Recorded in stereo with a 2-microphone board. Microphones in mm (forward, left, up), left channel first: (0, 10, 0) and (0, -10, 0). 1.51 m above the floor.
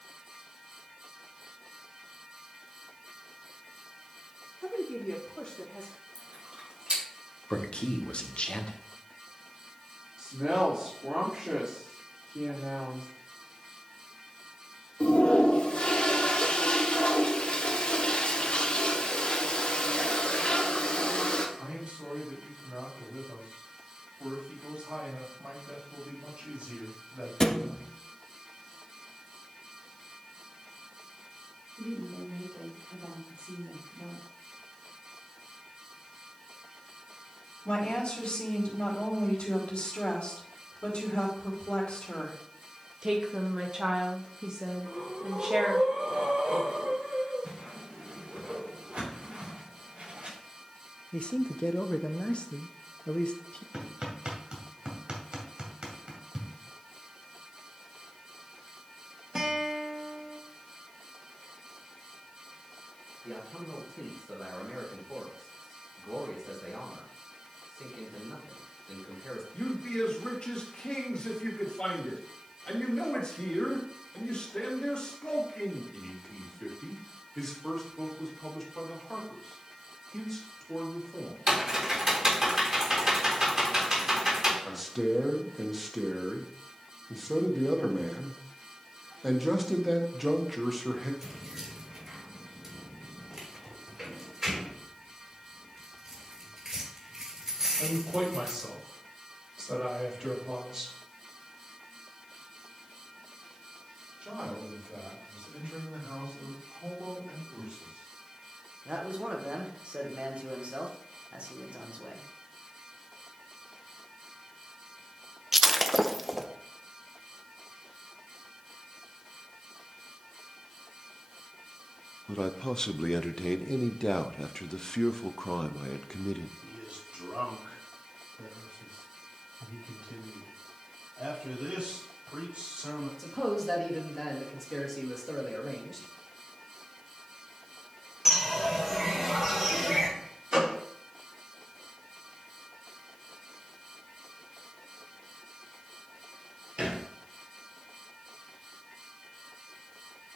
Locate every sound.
4.6 s a woman speaking: 60° left (ahead or behind), 2.5 m
6.2 s chewing: 70° right (ahead or behind), 2 m
7.5 s a man speaking: 75° left (ahead or behind), 1.2 m
10.2 s a woman speaking: 35° right (ahead or behind), 3.5 m
15.0 s a toilet flushing: 65° left (ahead or behind), 1.0 m
21.6 s a man speaking: 75° right (ahead or behind), 4 m
27.4 s a thud: 30° left (ahead or behind), 0.9 m
31.8 s a woman speaking: 80° right, 4 m
37.6 s a woman speaking: 70° left (ahead or behind), 2.5 m
43.0 s a woman speaking: 35° right (ahead or behind), 1.0 m
44.8 s breathing: 80° right, 4.5 m
47.4 s a whoosh: 85° right, 4 m
51.1 s a man speaking: 65° left (ahead or behind), 0.6 m
53.7 s hammering: 50° right (ahead or behind), 2 m
59.4 s a guitar: 35° right (ahead or behind), 1.6 m
63.2 s a man speaking: 25° right (ahead or behind), 1.7 m
69.5 s a man speaking: 55° left (ahead or behind), 2.5 m
75.9 s a man speaking: 10° left (ahead or behind), 2.5 m
81.5 s typing on a keyboard: 30° right (ahead or behind), 3 m
84.7 s a man speaking: 10° right (ahead or behind), 1.5 m
91.2 s keys jangling: 25° right (ahead or behind), 3.5 m
97.8 s a man speaking: 30° right (ahead or behind), 3.5 m
104.2 s a man speaking: 75° right (ahead or behind), 3.5 m
108.8 s a man speaking: 75° right (ahead or behind), 1.5 m
115.5 s breaking glass: 10° right (ahead or behind), 0.6 m
122.3 s a man speaking: 30° left (ahead or behind), 0.5 m
126.6 s a man speaking: 80° right, 4.5 m
133.2 s a man speaking: centre (ahead or behind), 2.5 m
138.2 s a bird: 15° right (ahead or behind), 2.5 m
140.5 s a gunshot: 40° right (ahead or behind), 3 m
146.8 s a thud: 65° right (ahead or behind), 3.5 m